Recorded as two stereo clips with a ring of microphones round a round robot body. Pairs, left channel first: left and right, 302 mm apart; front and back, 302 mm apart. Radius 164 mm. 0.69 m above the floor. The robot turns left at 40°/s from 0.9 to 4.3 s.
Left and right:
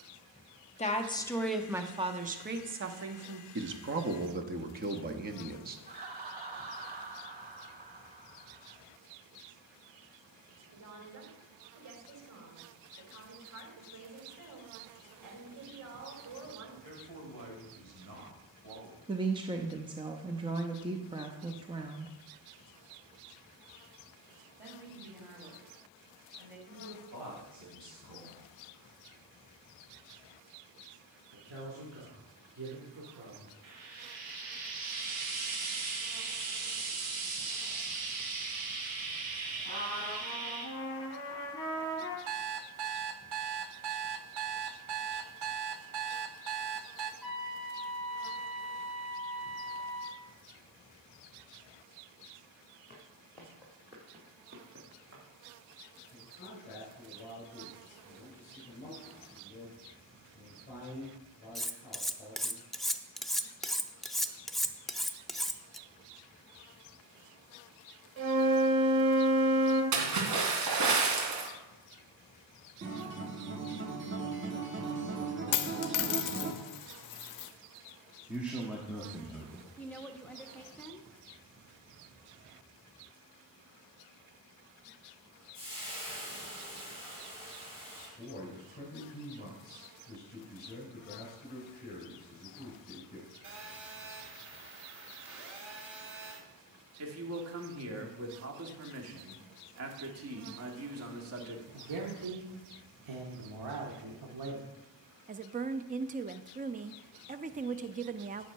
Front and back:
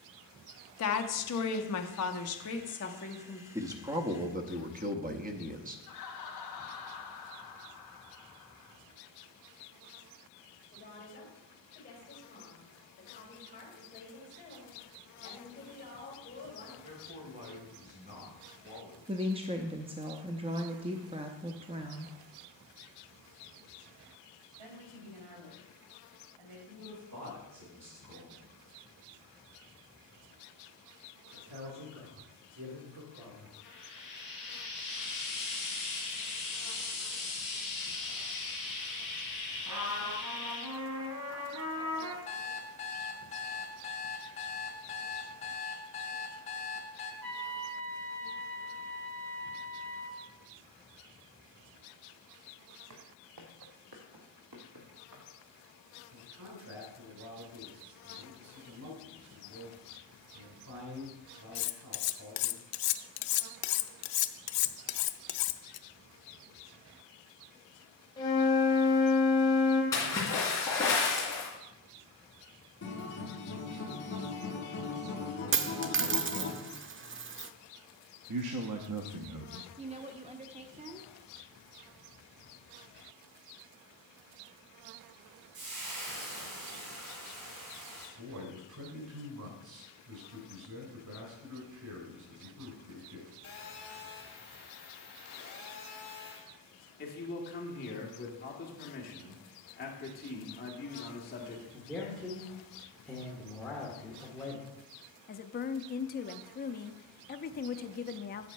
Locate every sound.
0.8 s a woman speaking: 25° left, 1.1 m; by 3.5 s 75° right, 1.1 m
3.5 s a man speaking: 100° right, 0.8 m; by 5.8 s 130° right, 0.8 m
5.9 s laughter: 30° right, 2.5 m
10.7 s a woman speaking: 65° right, 4 m
16.8 s a man speaking: 110° right, 4 m
19.1 s a woman speaking: 140° right, 0.6 m
24.6 s a woman speaking: 175° right, 3.5 m
26.7 s a man speaking: 130° right, 4.5 m
31.3 s a man speaking: 140° right, 1.9 m
33.6 s frying: 90° right, 4 m
39.6 s a trumpet: 145° left, 2.5 m
42.3 s an alarm clock: 70° right, 0.9 m
47.2 s a trumpet: straight behind, 4 m
52.9 s footsteps: 155° left, 2.5 m; by 55.2 s 140° right, 4 m
56.1 s a man speaking: 150° left, 3 m
61.5 s cutlery clinking: straight ahead, 0.6 m
68.2 s a flute: 80° right, 2.5 m
69.9 s a splash: 80° right, 2.5 m
72.8 s a guitar: 50° right, 1.8 m
75.5 s a dropped coin: 125° left, 0.6 m
78.3 s a man speaking: 175° right, 0.8 m
79.8 s a woman speaking: 165° left, 0.7 m
85.5 s frying: 160° left, 4 m
88.2 s a man speaking: 155° left, 3 m
93.4 s a phone buzzing: 55° right, 3 m
97.0 s a man speaking: 60° right, 1.8 m
101.7 s a man speaking: 90° right, 1.5 m
105.3 s a woman speaking: 40° right, 0.5 m